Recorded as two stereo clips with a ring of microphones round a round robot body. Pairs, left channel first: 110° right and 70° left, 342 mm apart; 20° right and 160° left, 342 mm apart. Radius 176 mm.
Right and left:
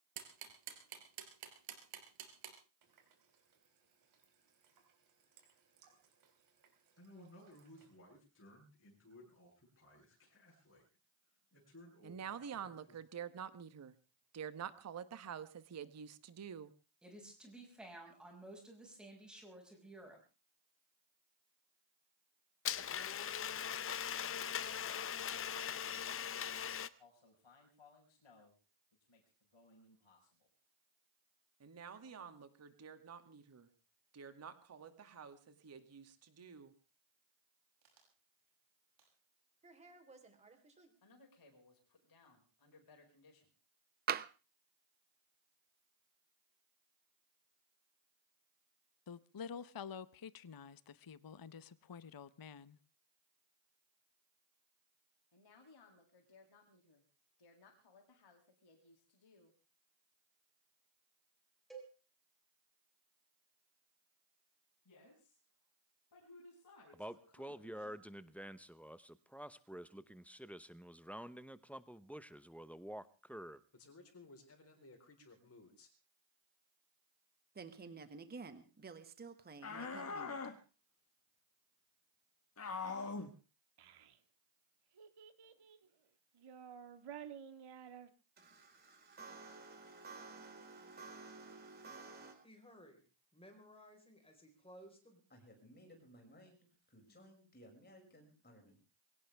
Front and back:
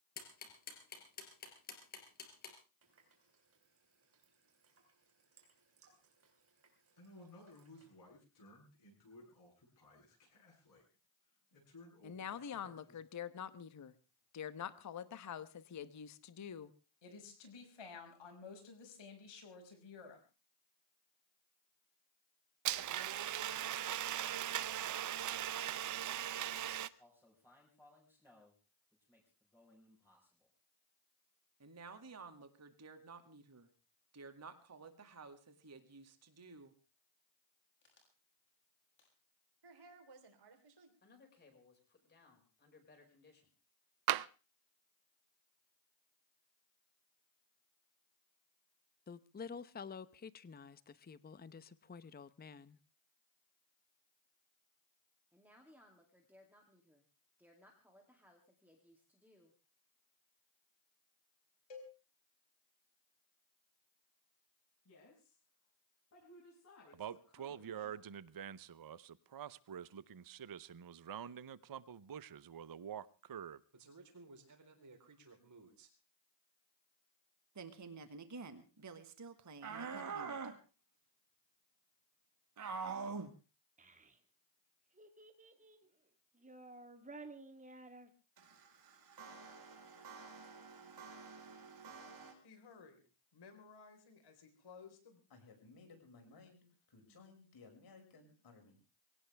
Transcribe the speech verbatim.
I know another whose wife turned into an ultra-pious Catholic. And, turned and now the onlooker dared not meet her, dared not call at the house as he had used to do. It is to be found on most of the sandy shores of Europe. Also fine falling snow, which makes for going impossible. And now the onlooker dared not meet her, dared not call at the house as he had used to do. Her hair was an artificial... Another cable was put down under better condition. The little fellow patronized the feeble and disappointed old man. And now the onlooker dared not meet her, dared not call at the house as he had used to do. Yes, but who decides? About twelve yards in advance of us, a prosperous-looking citizen was rounding a clump of bushes where the walk curved. But Sir Richmond was evidently a creature of moods. Then came Nevin again, Billy still playing on the accompaniment. Oh! You're running out of... He hurried, memorizing as he closed the... I have made up my mind to join the American Army.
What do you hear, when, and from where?
0.2 s ticking: 40° left, 3 m
2.8 s a running tap: 105° left, 3.5 m
7.0 s a man speaking: 55° right, 9.5 m
12.0 s a woman speaking: 20° left, 1.0 m
17.0 s a woman speaking: 20° right, 5.5 m
22.6 s a blender: 165° right, 0.6 m
27.0 s a man speaking: 105° right, 5 m
31.6 s a woman speaking: 115° left, 2 m
37.8 s a crack: 35° left, 7 m
39.6 s a woman speaking: 140° left, 3.5 m
41.0 s a man speaking: 85° right, 5 m
44.1 s tapping: 130° left, 0.5 m
49.1 s a woman speaking: 85° right, 0.8 m
55.3 s a woman speaking: 120° right, 2.5 m
61.7 s a cowbell: 25° right, 4.5 m
64.8 s a woman speaking: 75° right, 6 m
66.9 s a man speaking: 160° left, 0.8 m
73.7 s a man speaking: 165° right, 4 m
77.5 s a woman speaking: 125° left, 1.5 m
79.6 s a shout: 160° right, 1.3 m
83.8 s a child speaking: 90° left, 1.7 m
88.4 s a chime: 130° left, 4.5 m
92.4 s a woman speaking: 40° right, 4.5 m
95.3 s a man speaking: 50° right, 6 m